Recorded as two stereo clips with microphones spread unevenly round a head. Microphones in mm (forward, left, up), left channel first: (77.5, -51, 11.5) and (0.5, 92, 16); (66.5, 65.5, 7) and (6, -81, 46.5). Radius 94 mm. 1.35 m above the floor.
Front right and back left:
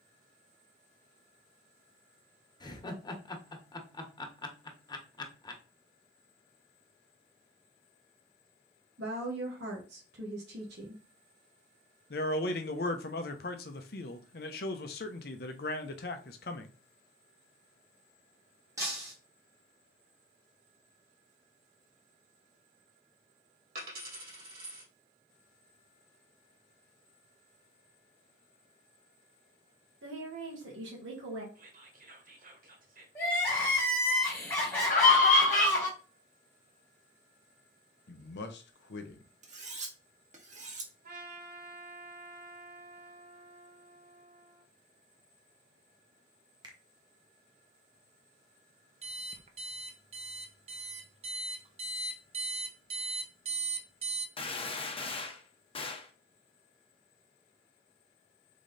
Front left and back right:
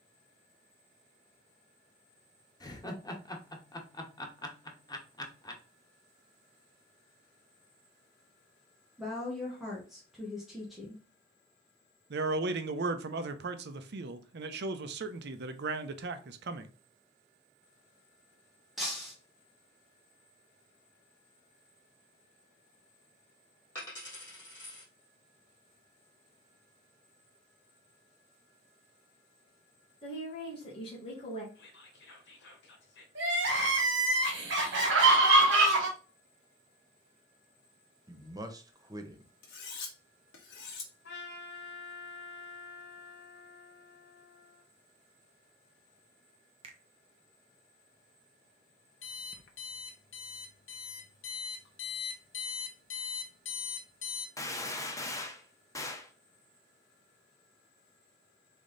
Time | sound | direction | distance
2.6 | laughter | 5° left | 1.3 m
9.0 | a woman speaking | 160° left | 1.2 m
12.1 | a man speaking | 105° right | 0.6 m
18.8 | breaking glass | straight behind | 1.1 m
23.8 | a dropped coin | 155° left | 2.5 m
30.0 | a woman speaking | 125° left | 1.5 m
31.6 | whispering | 85° left | 1.8 m
33.1 | crying | 140° right | 1.7 m
34.9 | a scream | 110° right | 1.0 m
38.1 | a man speaking | 50° right | 1.0 m
39.4 | cutlery clinking | 80° left | 1.3 m
41.0 | a trumpet | 85° left | 2.0 m
46.6 | a finger snap | 170° right | 0.5 m
49.0 | an alarm clock | 80° left | 0.7 m
54.4 | a gunshot | 5° right | 0.9 m